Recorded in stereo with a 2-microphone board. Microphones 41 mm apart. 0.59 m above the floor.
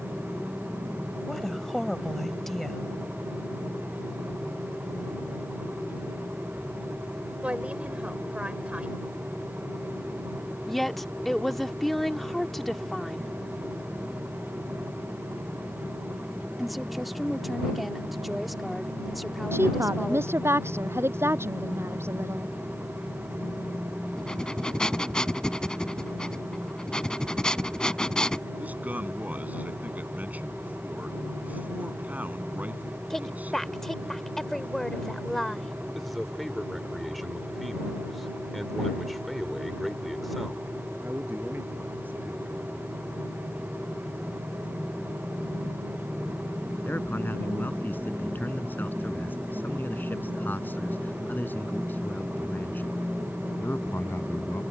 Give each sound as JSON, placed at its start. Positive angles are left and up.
{"t": 1.3, "sound": "a woman speaking", "side_deg": 5}
{"t": 7.4, "sound": "a woman speaking", "side_deg": -35}
{"t": 10.7, "sound": "a woman speaking", "side_deg": 5}
{"t": 16.6, "sound": "a woman speaking", "side_deg": -5}
{"t": 19.5, "sound": "a woman speaking", "side_deg": -75}
{"t": 24.1, "sound": "breathing", "side_deg": 20}
{"t": 28.6, "sound": "a man speaking", "side_deg": -40}
{"t": 33.1, "sound": "a woman speaking", "side_deg": 5}
{"t": 36.0, "sound": "a man speaking", "side_deg": 0}
{"t": 41.0, "sound": "a man speaking", "side_deg": -50}
{"t": 46.9, "sound": "a man speaking", "side_deg": 50}
{"t": 53.6, "sound": "a man speaking", "side_deg": 70}